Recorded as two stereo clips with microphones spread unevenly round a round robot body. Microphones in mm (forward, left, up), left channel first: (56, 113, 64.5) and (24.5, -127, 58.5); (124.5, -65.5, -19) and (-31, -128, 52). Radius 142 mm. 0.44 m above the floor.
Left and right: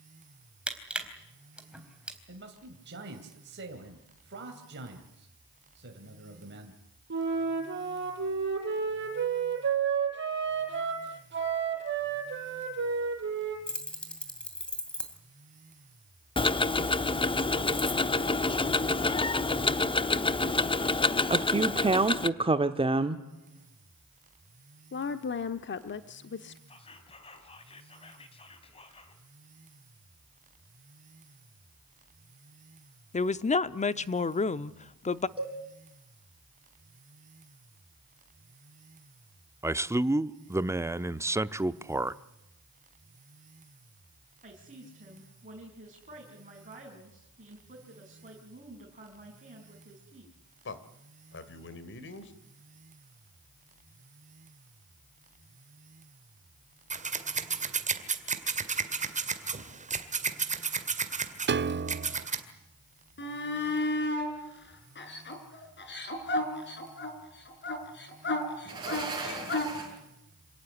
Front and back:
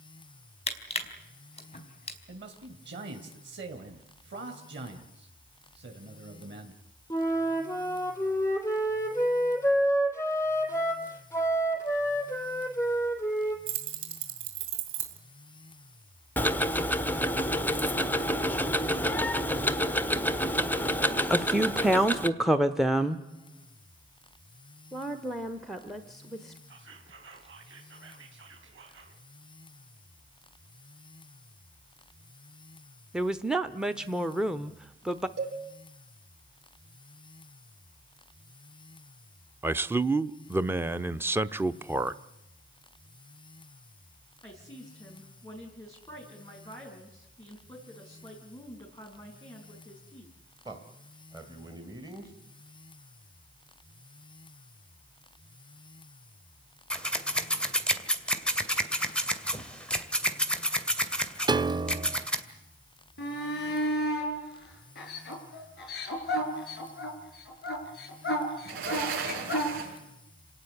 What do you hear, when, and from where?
0.7 s crushing: 10° right, 4 m
2.3 s a man speaking: 140° right, 2.5 m
7.1 s a flute: 55° right, 3.5 m
13.7 s keys jangling: 170° left, 2.5 m
16.4 s ticking: 25° left, 1.0 m
21.3 s a woman speaking: 40° right, 1.0 m
24.9 s a woman speaking: 85° left, 1.0 m
26.7 s whispering: 150° left, 3 m
33.1 s a woman speaking: 65° left, 0.8 m
35.4 s a cowbell: 170° right, 7.5 m
39.6 s a man speaking: 40° right, 0.8 m
44.4 s a woman speaking: 40° right, 5 m
50.6 s a man speaking: 115° left, 2.5 m
56.9 s scissors: 45° right, 2 m
61.5 s a piano: 75° right, 0.9 m
63.2 s a shout: 40° left, 6 m
68.7 s a sliding door: 170° right, 6.5 m